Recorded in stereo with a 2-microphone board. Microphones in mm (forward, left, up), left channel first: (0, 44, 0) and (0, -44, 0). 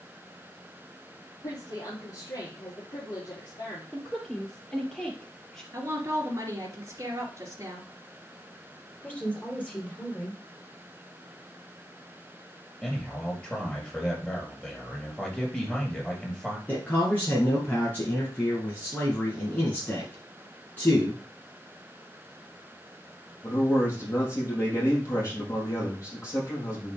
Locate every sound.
1.4 s a woman speaking: 50° left (ahead or behind), 5.5 m
3.9 s a woman speaking: 10° left (ahead or behind), 3.5 m
5.7 s a woman speaking: 35° right (ahead or behind), 3 m
9.0 s a woman speaking: 20° left (ahead or behind), 4 m
12.8 s a man speaking: 15° left (ahead or behind), 4 m
16.7 s a man speaking: 20° left (ahead or behind), 2.5 m
23.4 s a man speaking: 35° left (ahead or behind), 5 m